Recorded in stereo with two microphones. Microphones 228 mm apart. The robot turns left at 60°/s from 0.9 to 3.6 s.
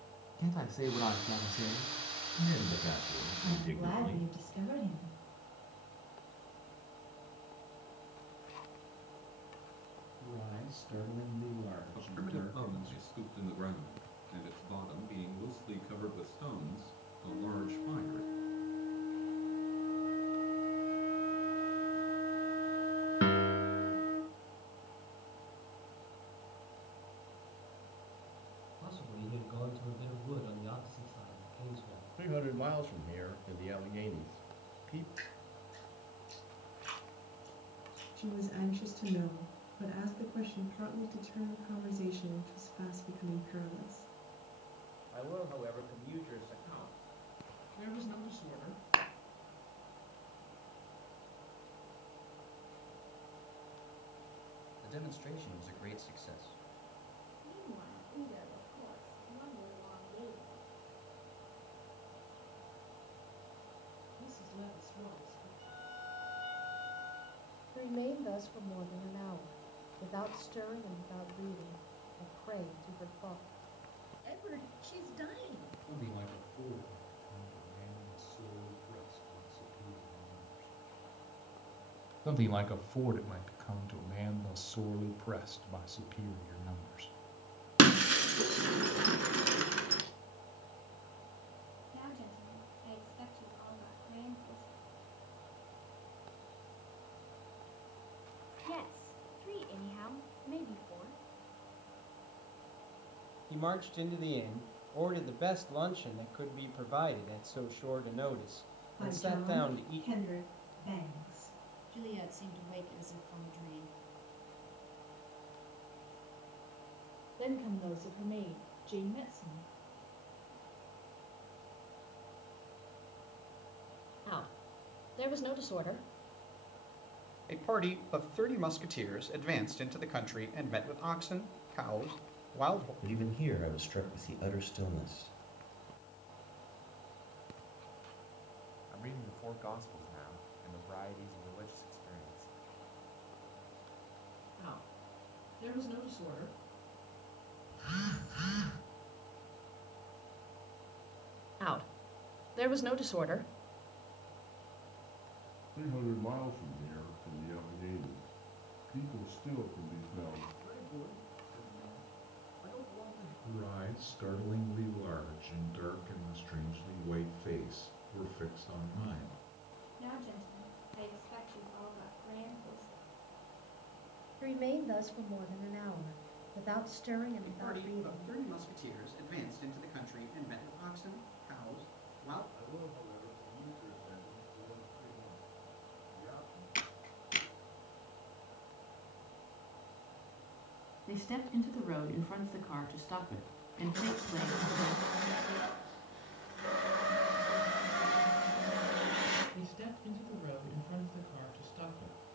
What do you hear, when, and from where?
0.4 s a man speaking: 165° left, 2 m; by 4.3 s straight ahead, 2 m
3.4 s a woman speaking: 65° right (ahead or behind), 8.5 m; by 5.1 s 75° right (ahead or behind), 8.5 m
10.2 s a man speaking: 70° right (ahead or behind), 7 m
11.9 s a man speaking: 60° right (ahead or behind), 2.5 m
17.2 s a flute: 40° right (ahead or behind), 1.2 m
23.2 s a piano: 55° left (ahead or behind), 1.0 m
28.8 s a man speaking: 20° right (ahead or behind), 3 m
32.2 s a man speaking: 45° right (ahead or behind), 1.3 m
35.2 s dripping: 85° right, 5.5 m
38.2 s a woman speaking: 40° right (ahead or behind), 3.5 m
45.1 s a man speaking: 10° right (ahead or behind), 1.6 m
46.6 s a woman speaking: 55° left (ahead or behind), 2.5 m
48.9 s a clap: 20° right (ahead or behind), 0.9 m
54.8 s a man speaking: 45° left (ahead or behind), 1.7 m
57.4 s a woman speaking: 50° right (ahead or behind), 8 m
64.2 s a woman speaking: 35° right (ahead or behind), 4 m
65.6 s a violin: 85° right, 3.5 m
67.8 s a woman speaking: 15° left (ahead or behind), 1.4 m
74.2 s a woman speaking: 50° right (ahead or behind), 1.9 m
75.9 s a man speaking: 45° left (ahead or behind), 3 m
82.2 s a man speaking: centre (ahead or behind), 1.7 m
87.8 s breaking glass: 85° right, 1.2 m
91.9 s a woman speaking: 80° right, 8.5 m
98.7 s a woman speaking: 5° left (ahead or behind), 0.9 m
103.5 s a man speaking: 20° right (ahead or behind), 1.2 m
109.0 s a woman speaking: 80° right, 7.5 m
111.9 s a woman speaking: 30° right (ahead or behind), 2 m
117.4 s a woman speaking: 25° right (ahead or behind), 1.2 m
124.3 s a woman speaking: 25° left (ahead or behind), 0.9 m
127.5 s a man speaking: 5° right (ahead or behind), 1.4 m
133.0 s a man speaking: 35° left (ahead or behind), 1.7 m
138.9 s a man speaking: 10° left (ahead or behind), 1.3 m
144.6 s a woman speaking: 75° right (ahead or behind), 7.5 m
147.7 s a phone buzzing: 75° right (ahead or behind), 1.7 m
151.6 s a woman speaking: centre (ahead or behind), 1.0 m
155.8 s a man speaking: 10° right (ahead or behind), 1.9 m
160.6 s a man speaking: 25° left (ahead or behind), 3 m
163.4 s a man speaking: 65° right (ahead or behind), 4 m
170.0 s a woman speaking: 60° right (ahead or behind), 7.5 m
174.4 s a woman speaking: 45° right (ahead or behind), 1.6 m
177.4 s a man speaking: 75° right (ahead or behind), 4.5 m
182.5 s a man speaking: 65° right (ahead or behind), 7.5 m
186.8 s a camera shutter: 35° left (ahead or behind), 0.7 m
191.1 s a woman speaking: 10° left (ahead or behind), 2.5 m
193.9 s sawing: 55° right (ahead or behind), 5 m
199.5 s a woman speaking: 35° right (ahead or behind), 3 m